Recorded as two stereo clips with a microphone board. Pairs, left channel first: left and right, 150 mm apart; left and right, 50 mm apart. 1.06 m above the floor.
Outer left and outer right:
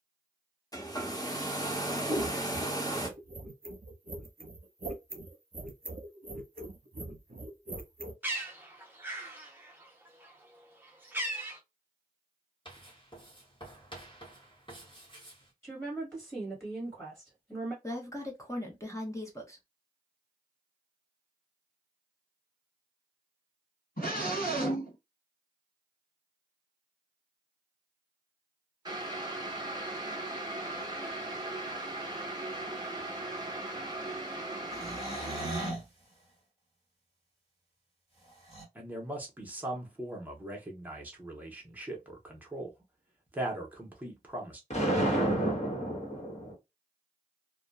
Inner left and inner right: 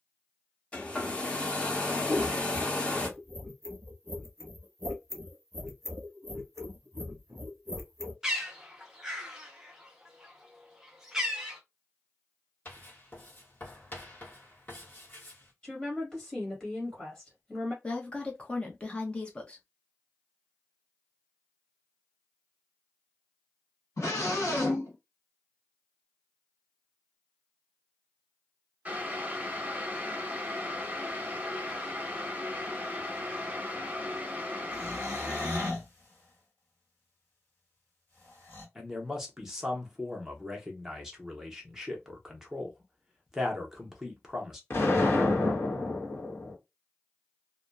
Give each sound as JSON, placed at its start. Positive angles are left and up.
{"t": 0.7, "sound": "a hair dryer", "side_deg": 25, "distance_m": 0.6}
{"t": 2.1, "sound": "scissors", "side_deg": -70, "distance_m": 0.6}
{"t": 8.2, "sound": "a bird", "side_deg": -15, "distance_m": 0.6}
{"t": 12.7, "sound": "writing", "side_deg": 35, "distance_m": 1.1}
{"t": 15.6, "sound": "a woman speaking", "side_deg": 15, "distance_m": 1.3}
{"t": 17.8, "sound": "a woman speaking", "side_deg": 20, "distance_m": 0.8}
{"t": 24.0, "sound": "a scream", "side_deg": 70, "distance_m": 1.4}
{"t": 28.9, "sound": "boiling", "side_deg": -30, "distance_m": 0.7}
{"t": 34.7, "sound": "snoring", "side_deg": 40, "distance_m": 1.3}
{"t": 38.8, "sound": "a man speaking", "side_deg": -10, "distance_m": 0.8}
{"t": 44.7, "sound": "an explosion", "side_deg": 45, "distance_m": 1.1}